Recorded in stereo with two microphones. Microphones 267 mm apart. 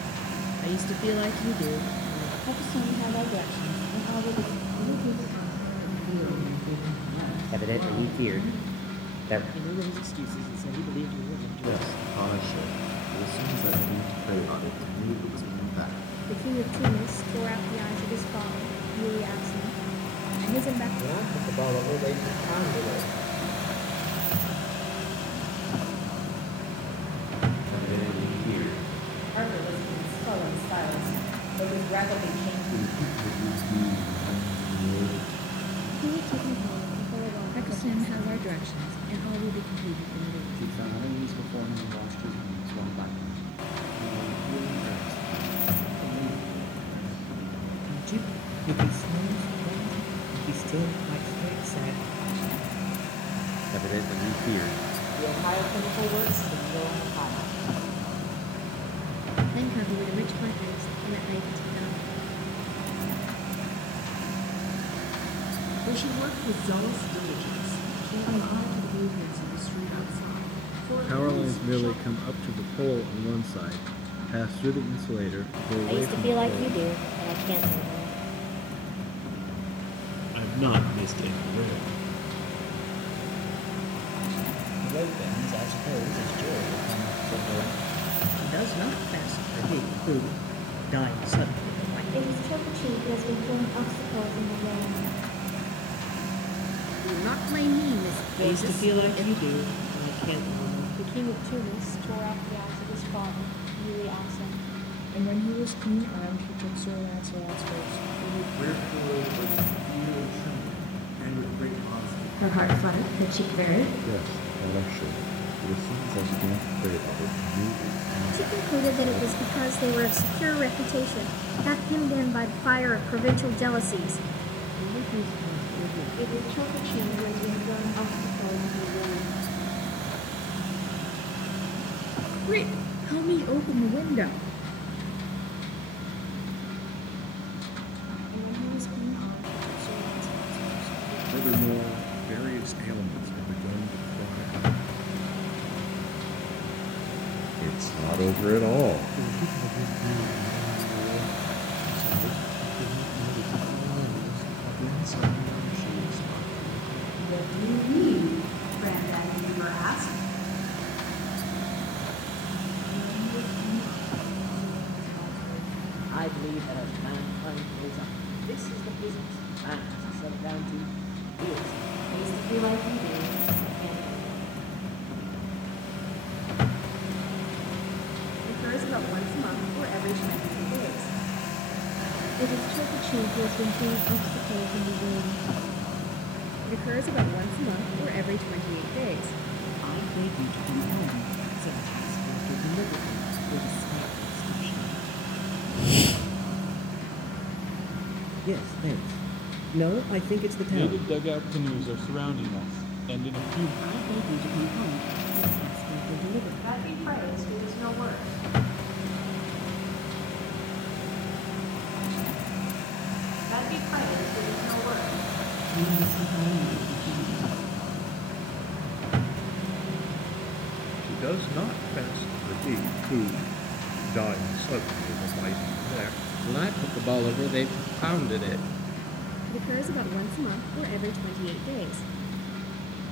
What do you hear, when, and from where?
0.6 s a woman speaking: 30° left (ahead or behind), 1.4 m
2.5 s a woman speaking: 30° left (ahead or behind), 4.5 m
4.7 s a man speaking: 65° right (ahead or behind), 8 m
7.5 s a man speaking: 10° right (ahead or behind), 3 m
9.5 s a man speaking: 25° left (ahead or behind), 1.4 m
11.6 s a man speaking: 70° left (ahead or behind), 4.5 m
16.3 s a woman speaking: 10° left (ahead or behind), 2 m
21.0 s a man speaking: 25° left (ahead or behind), 6.5 m
27.7 s a man speaking: 70° left (ahead or behind), 9 m
29.3 s a woman speaking: 25° left (ahead or behind), 9.5 m
32.7 s a man speaking: 35° left (ahead or behind), 5 m
36.0 s a woman speaking: 20° right (ahead or behind), 1.7 m
37.5 s a woman speaking: 40° right (ahead or behind), 1.5 m
40.5 s a man speaking: 35° right (ahead or behind), 6 m
45.9 s a man speaking: 70° right (ahead or behind), 5.5 m
47.9 s a man speaking: 35° right (ahead or behind), 3.5 m
53.7 s a man speaking: 15° left (ahead or behind), 1.2 m
55.2 s a woman speaking: 20° left (ahead or behind), 5.5 m
59.5 s a woman speaking: 45° right (ahead or behind), 1.6 m
65.9 s a woman speaking: 55° right (ahead or behind), 4 m
70.9 s a man speaking: centre (ahead or behind), 1.1 m
75.9 s a woman speaking: 5° right (ahead or behind), 2.5 m
80.3 s a man speaking: 60° right (ahead or behind), 2.5 m
84.8 s a man speaking: 25° right (ahead or behind), 3.5 m
88.4 s a man speaking: 45° left (ahead or behind), 2 m
92.1 s a woman speaking: 20° right (ahead or behind), 8.5 m
97.0 s a woman speaking: 45° right (ahead or behind), 1.5 m
98.4 s a woman speaking: 60° left (ahead or behind), 2.5 m
101.0 s a woman speaking: 25° left (ahead or behind), 3.5 m
105.1 s a woman speaking: 30° left (ahead or behind), 2.0 m
108.5 s a man speaking: 55° left (ahead or behind), 8 m
112.4 s a woman speaking: 65° left (ahead or behind), 5 m
114.1 s a man speaking: 40° right (ahead or behind), 2.0 m
118.3 s a woman speaking: 10° left (ahead or behind), 1.3 m
124.8 s a man speaking: 40° right (ahead or behind), 1.4 m
126.2 s a woman speaking: 50° left (ahead or behind), 10 m
132.3 s a woman speaking: 40° left (ahead or behind), 1.6 m
138.3 s a woman speaking: 65° right (ahead or behind), 3 m
141.3 s a man speaking: 45° right (ahead or behind), 1.9 m
147.6 s a man speaking: 10° left (ahead or behind), 1.6 m
149.2 s a man speaking: 65° right (ahead or behind), 3 m
154.6 s a man speaking: 80° left, 5 m
157.2 s a woman speaking: 60° left (ahead or behind), 7.5 m
162.9 s a woman speaking: 55° left (ahead or behind), 4.5 m
166.1 s a man speaking: 35° left (ahead or behind), 5.5 m
172.1 s a woman speaking: 70° left (ahead or behind), 10 m
178.4 s a woman speaking: 50° left (ahead or behind), 7.5 m
182.4 s a woman speaking: 25° right (ahead or behind), 1.8 m
186.7 s a woman speaking: 40° right (ahead or behind), 2.0 m
189.8 s a woman speaking: 60° left (ahead or behind), 2.5 m
195.7 s a whoosh: 20° left (ahead or behind), 1.1 m
198.4 s a man speaking: 25° right (ahead or behind), 1.5 m
200.7 s a man speaking: 5° left (ahead or behind), 3 m
203.8 s a woman speaking: 45° right (ahead or behind), 3 m
206.6 s a woman speaking: 75° left (ahead or behind), 8 m
213.5 s a woman speaking: 65° left (ahead or behind), 9 m
215.7 s a woman speaking: 10° left (ahead or behind), 9 m
221.0 s a man speaking: 5° left (ahead or behind), 1.9 m
226.4 s a man speaking: centre (ahead or behind), 2 m
229.5 s a woman speaking: 25° left (ahead or behind), 1.3 m